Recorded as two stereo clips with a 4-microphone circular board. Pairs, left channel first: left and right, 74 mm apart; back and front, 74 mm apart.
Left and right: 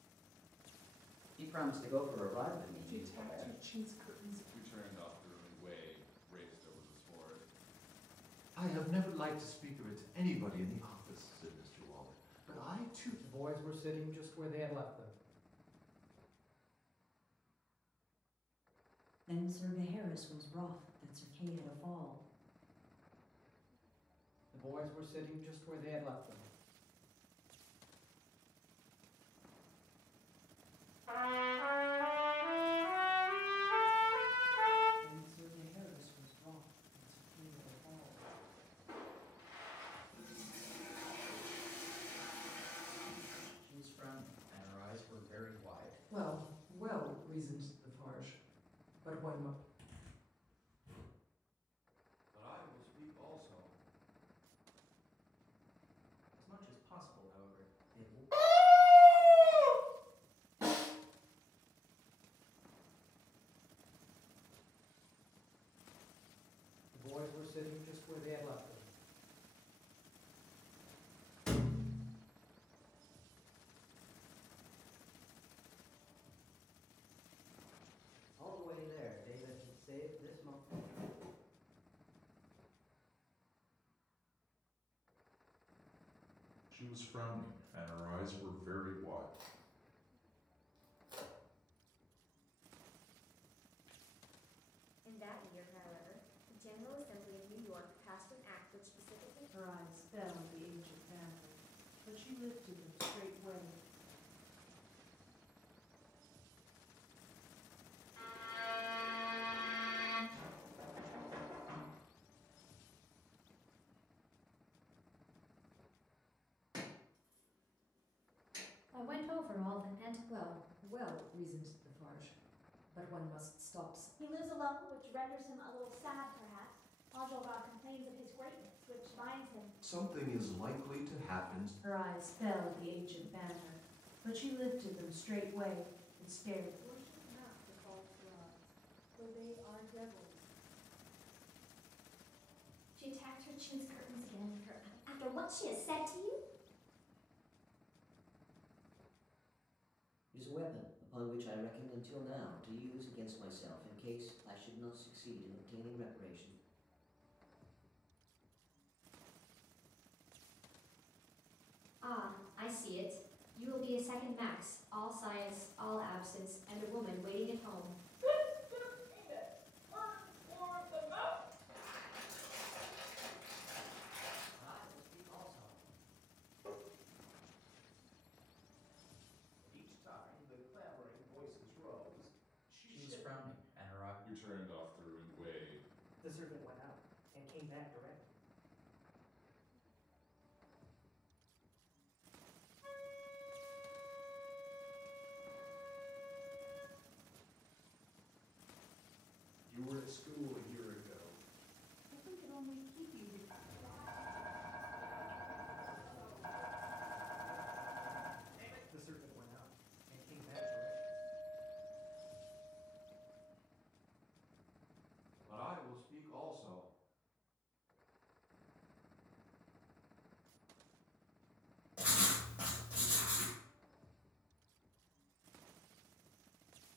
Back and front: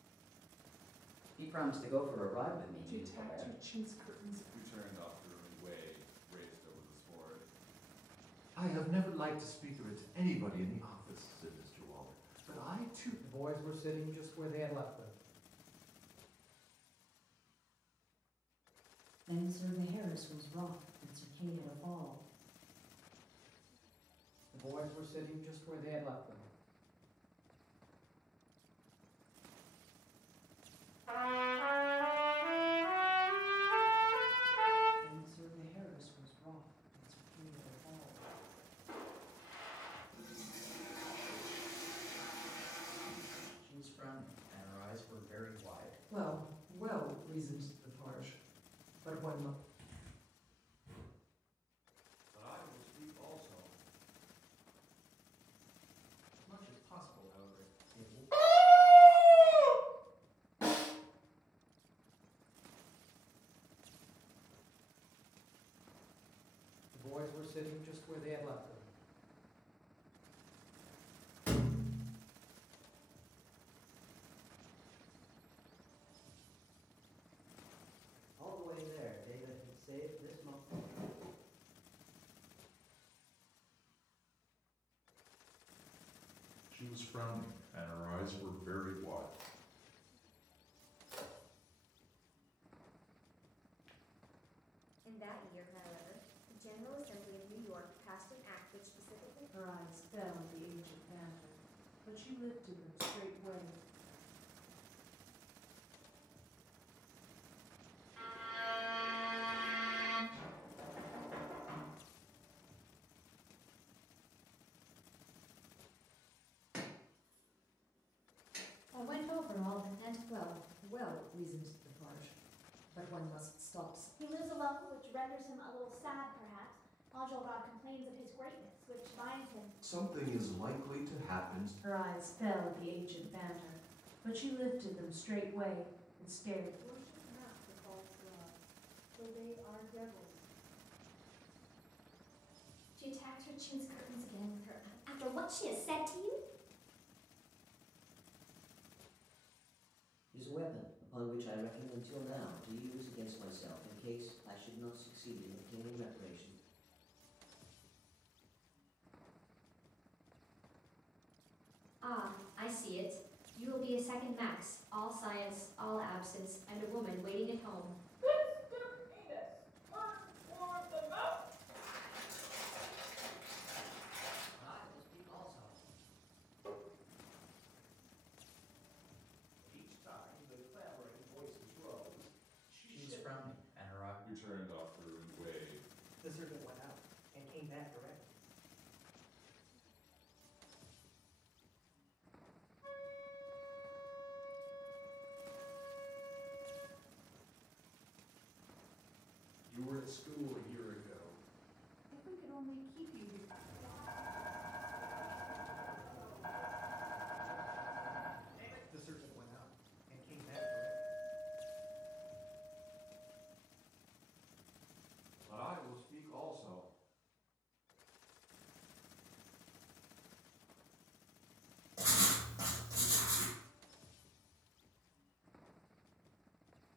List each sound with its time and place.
1.4 s a man speaking: 5° right, 0.7 m; by 3.5 s 110° right, 1.8 m
2.9 s a woman speaking: 45° right, 0.6 m
4.5 s a man speaking: 20° left, 0.5 m
8.6 s a man speaking: 20° left, 0.7 m
13.2 s a man speaking: 145° right, 0.6 m
19.3 s a woman speaking: 10° right, 0.7 m
24.5 s a man speaking: 15° right, 0.7 m
31.1 s a trumpet: 110° right, 1.4 m
35.0 s a woman speaking: 110° left, 0.9 m
38.2 s a pop: 85° right, 1.5 m
40.1 s a toilet flushing: 145° left, 0.6 m
43.6 s a man speaking: 85° right, 1.7 m
46.1 s a woman speaking: 85° right, 1.8 m
49.6 s a zipper: 85° right, 2.0 m
52.3 s a man speaking: 100° right, 1.5 m
56.4 s a man speaking: 130° right, 1.4 m
58.3 s a scream: 125° right, 1.0 m
60.6 s a snare drum: 125° right, 1.6 m
66.9 s a man speaking: 95° left, 0.6 m
71.5 s a thud: 160° left, 0.6 m
78.4 s a man speaking: 30° left, 0.8 m
80.6 s crumpling: 35° right, 0.8 m
86.7 s a man speaking: 120° right, 0.5 m
89.3 s a crack: 90° right, 0.6 m
95.0 s a woman speaking: 135° left, 0.5 m
99.5 s a woman speaking: 155° right, 0.8 m
103.0 s breaking glass: 50° left, 1.2 m
108.2 s a violin: 90° left, 0.7 m
110.3 s knocking: 70° right, 1.1 m
116.7 s chopping: 80° right, 1.4 m
118.9 s a woman speaking: 155° right, 0.6 m
120.3 s a woman speaking: 130° right, 0.8 m
124.2 s a woman speaking: 50° right, 0.9 m
129.8 s a man speaking: 15° right, 1.0 m
131.8 s a woman speaking: 60° right, 1.3 m
136.8 s a woman speaking: 130° right, 1.5 m
143.0 s a woman speaking: 165° right, 0.8 m
145.1 s a woman speaking: 90° left, 0.6 m
150.3 s a man speaking: 135° right, 1.0 m
162.0 s a woman speaking: 100° right, 1.8 m
168.2 s a shout: 60° right, 1.1 m
171.5 s crumpling: 65° right, 1.3 m
174.6 s a man speaking: 80° right, 1.9 m
176.7 s tapping: 105° right, 1.4 m
179.6 s a man speaking: 85° right, 1.8 m
182.9 s a man speaking: 85° right, 1.6 m
184.2 s a man speaking: 20° right, 1.1 m
186.2 s a man speaking: 115° right, 1.5 m
192.8 s a flute: 170° right, 0.6 m
199.7 s a man speaking: 95° right, 1.7 m
202.1 s a woman speaking: 50° right, 0.8 m
203.5 s tapping: 135° right, 1.4 m
208.9 s a man speaking: 110° right, 0.6 m
210.6 s a clink: 75° right, 0.8 m
215.5 s a man speaking: 25° right, 0.6 m
222.0 s writing: 20° right, 1.2 m